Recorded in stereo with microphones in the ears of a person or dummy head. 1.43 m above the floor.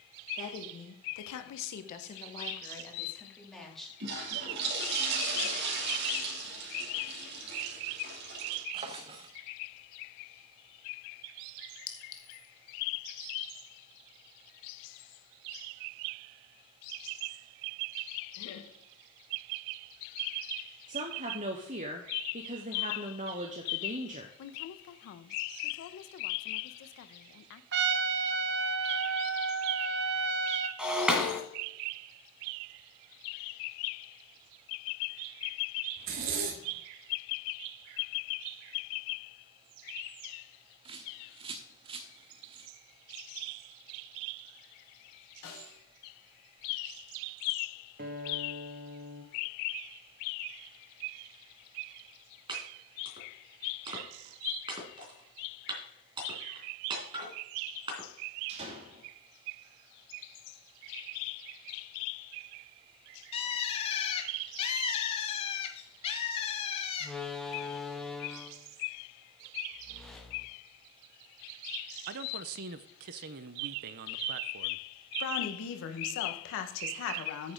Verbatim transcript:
That evening, the Count received us in the library of his country mansion. Some have no fear because they have no knowledge of the danger. When Kenneth got home, he told Mister Watson of his discovery and acted. I don't want a scene of kissing and weeping on the platform. Brownie Beaver himself passed his hat around.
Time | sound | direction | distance
0.4 | a woman speaking | 50° left (ahead or behind) | 1.7 m
4.0 | a toilet flushing | 55° right (ahead or behind) | 2.5 m
8.7 | a drawer | 20° right (ahead or behind) | 0.7 m
11.9 | a clink | 50° left (ahead or behind) | 1.5 m
18.4 | laughter | 70° left (ahead or behind) | 2 m
20.9 | a woman speaking | 35° right (ahead or behind) | 0.8 m
24.4 | a woman speaking | 60° left (ahead or behind) | 0.9 m
27.7 | a trumpet | 60° right (ahead or behind) | 0.7 m
30.8 | breaking glass | 5° right (ahead or behind) | 2.0 m
36.0 | a zipper | 45° right (ahead or behind) | 1.3 m
40.9 | a bird | 30° right (ahead or behind) | 1.1 m
45.4 | a snare drum | 75° left (ahead or behind) | 4 m
48.0 | a guitar | 50° right (ahead or behind) | 1.2 m
52.5 | chopping | 25° right (ahead or behind) | 3 m
58.5 | a door slam | 35° right (ahead or behind) | 2.5 m
63.3 | a bird | 35° left (ahead or behind) | 1.5 m
67.0 | a door slam | 5° left (ahead or behind) | 1.1 m
72.1 | a man speaking | 50° right (ahead or behind) | 0.6 m
75.2 | a woman speaking | 65° left (ahead or behind) | 1.3 m